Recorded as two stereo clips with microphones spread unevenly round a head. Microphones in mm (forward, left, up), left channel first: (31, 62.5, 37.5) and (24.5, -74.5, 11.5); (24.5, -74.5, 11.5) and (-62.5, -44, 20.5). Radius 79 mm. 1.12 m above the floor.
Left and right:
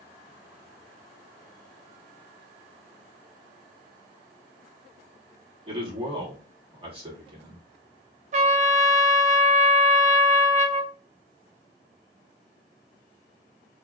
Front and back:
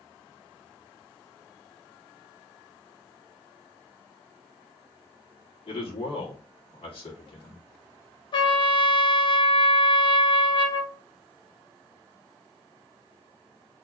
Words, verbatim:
It is well, I said again.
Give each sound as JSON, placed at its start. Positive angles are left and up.
{"t": 5.7, "sound": "a man speaking", "azimuth_deg": -40, "distance_m": 1.9}
{"t": 8.3, "sound": "a trumpet", "azimuth_deg": -50, "distance_m": 0.7}